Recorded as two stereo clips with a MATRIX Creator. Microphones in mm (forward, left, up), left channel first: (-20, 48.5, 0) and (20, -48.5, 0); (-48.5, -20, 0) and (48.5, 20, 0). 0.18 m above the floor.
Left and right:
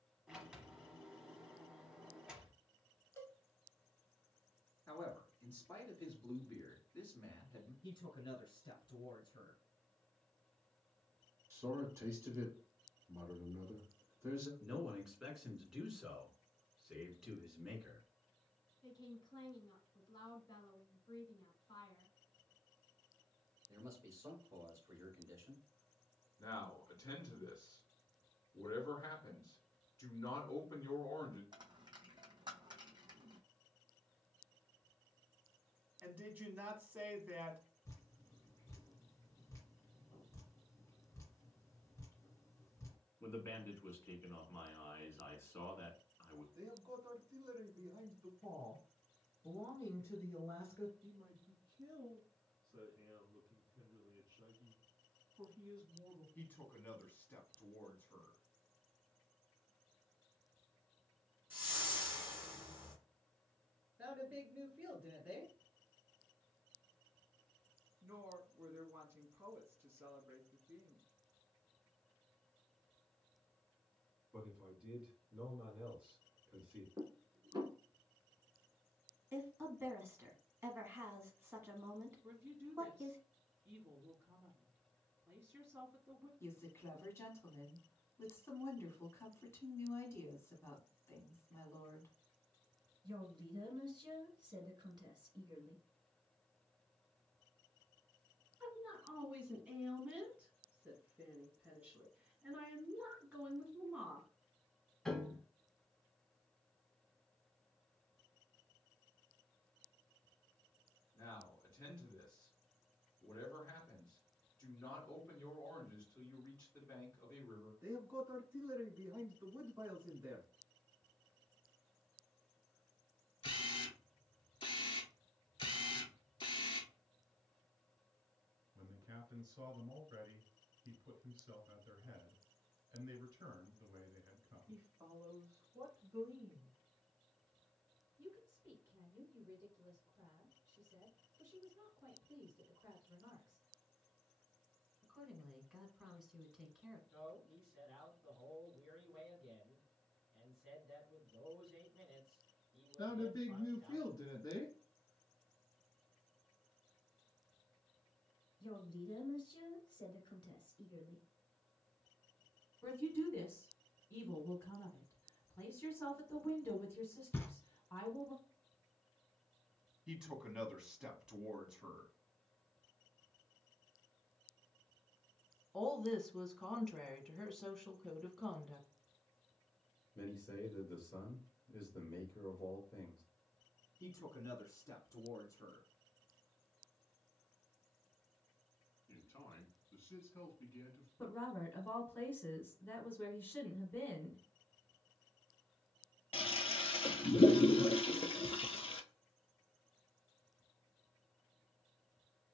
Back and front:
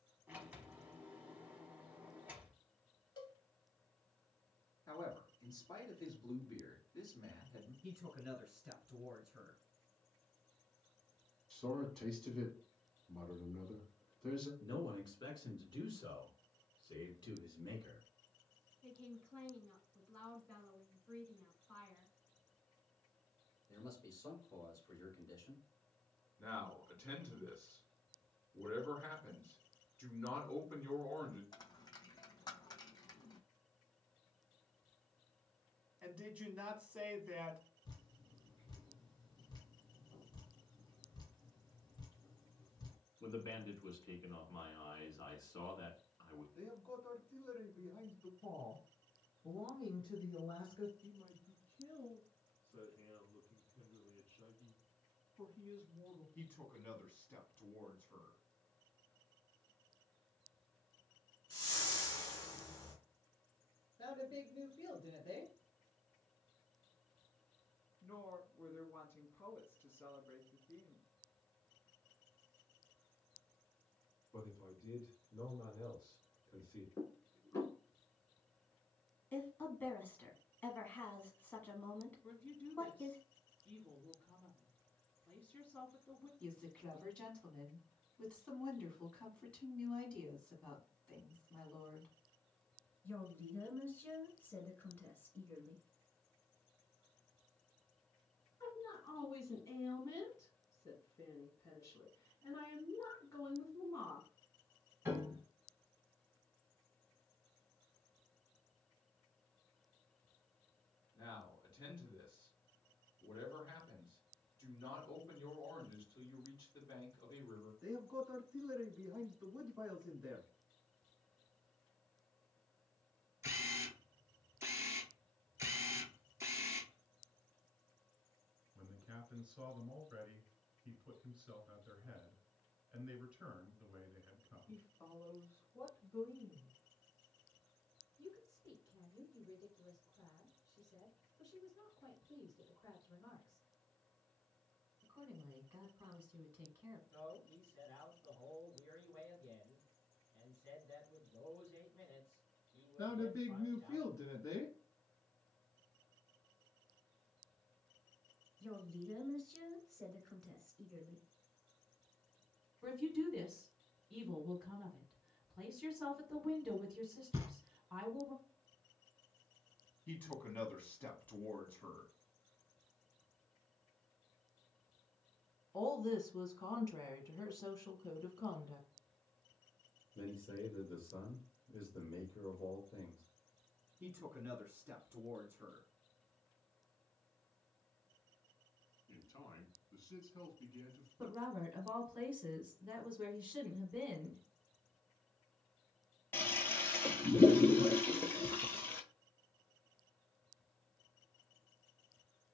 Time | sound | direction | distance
0.3 | a sliding door | 5° right | 0.9 m
3.2 | a cowbell | 175° left | 0.8 m
4.9 | a man speaking | 175° left | 1.9 m
7.8 | a man speaking | 105° left | 1.7 m
11.5 | a man speaking | 80° right | 1.6 m
14.6 | a man speaking | 150° right | 1.8 m
18.8 | a woman speaking | 130° left | 1.9 m
23.7 | a man speaking | 120° right | 1.9 m
26.4 | a man speaking | 145° left | 1.8 m
31.5 | a dropped coin | 110° right | 0.6 m
36.0 | a woman speaking | 30° right | 1.0 m
37.9 | dripping | 170° left | 2.5 m
43.2 | a man speaking | 165° left | 1.7 m
46.5 | a man speaking | 95° right | 1.6 m
48.4 | a woman speaking | 170° left | 2.5 m
51.0 | a man speaking | 100° right | 2 m
56.4 | a man speaking | 160° left | 1.2 m
61.5 | a whoosh | 135° right | 2 m
64.0 | a woman speaking | 135° right | 2 m
68.0 | a woman speaking | 110° right | 1.2 m
74.3 | a man speaking | 140° right | 1.9 m
77.0 | dishes clattering | 105° right | 1.5 m
79.3 | a woman speaking | 105° right | 1.2 m
82.2 | a woman speaking | 105° right | 1.3 m
86.4 | a woman speaking | 135° left | 1.6 m
93.0 | a woman speaking | 90° right | 1.5 m
98.6 | a woman speaking | 135° right | 1.4 m
105.0 | a piano | 30° left | 1.1 m
111.1 | a man speaking | straight behind | 2 m
117.8 | a man speaking | 50° right | 1.6 m
123.4 | a camera shutter | 80° left | 0.6 m
128.8 | a man speaking | 50° right | 1.5 m
134.7 | a woman speaking | 110° right | 1.8 m
138.2 | a woman speaking | 115° right | 2 m
145.0 | a woman speaking | 5° left | 1.1 m
147.1 | a man speaking | 150° right | 1.6 m
153.0 | a woman speaking | 155° left | 2.0 m
158.6 | a woman speaking | 115° left | 1.6 m
162.8 | a woman speaking | 100° left | 1.2 m
167.3 | knocking | 60° left | 0.9 m
170.1 | a man speaking | 135° right | 1.1 m
175.7 | a woman speaking | 160° right | 1.2 m
180.2 | a man speaking | 175° left | 2.0 m
184.0 | a man speaking | 85° left | 1.7 m
189.1 | a man speaking | 165° left | 1.5 m
191.2 | a woman speaking | 75° left | 1.0 m
196.3 | a toilet flushing | 135° left | 0.6 m